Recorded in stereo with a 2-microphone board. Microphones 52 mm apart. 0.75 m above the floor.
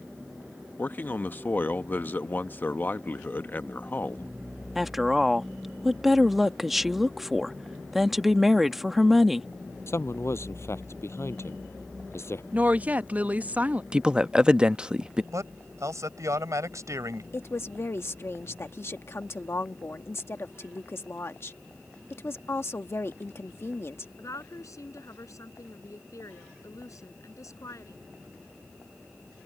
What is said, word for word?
working on the soil that is at once their livelihood and their home. After all, what better luck could she look for than to be married for her money? Someone was, in fact, behind him. Is there? Nor yet Lily's silent. People have evidently been... What? I'll set the automatic steering. It was very strange that he should come to Longbourn instead of to Lucas Lodge. It was also very inconvenient. About her seemed to hover something of the ethereal, elusive, and disquieting.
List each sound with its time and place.
0.8 s a man speaking: 35° left (ahead or behind)
4.8 s a woman speaking: 5° right (ahead or behind)
9.9 s a man speaking: 55° left (ahead or behind)
12.5 s a woman speaking: 30° right (ahead or behind)
13.9 s a man speaking: 20° right (ahead or behind)
15.3 s a man speaking: 75° right (ahead or behind)
17.3 s a woman speaking: 50° left (ahead or behind)
24.2 s a woman speaking: 85° left